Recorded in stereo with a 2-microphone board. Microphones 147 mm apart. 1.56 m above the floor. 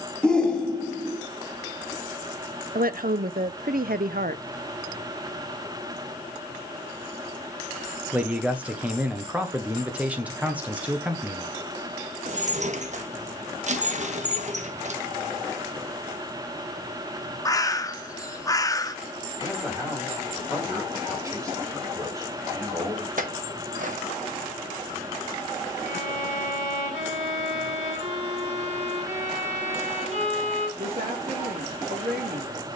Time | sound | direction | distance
0.2 | a shout | 5° left (ahead or behind) | 1.8 m
2.8 | a woman speaking | 80° right | 0.7 m
8.1 | a man speaking | 10° right (ahead or behind) | 1.1 m
12.2 | dishes clattering | 55° right (ahead or behind) | 1.2 m
17.4 | a bird | 25° left (ahead or behind) | 0.7 m
19.4 | a man speaking | 20° right (ahead or behind) | 4.5 m
23.2 | a clink | 65° right (ahead or behind) | 1.7 m
25.8 | a violin | 50° right (ahead or behind) | 5.5 m
30.8 | a woman speaking | 80° right | 2 m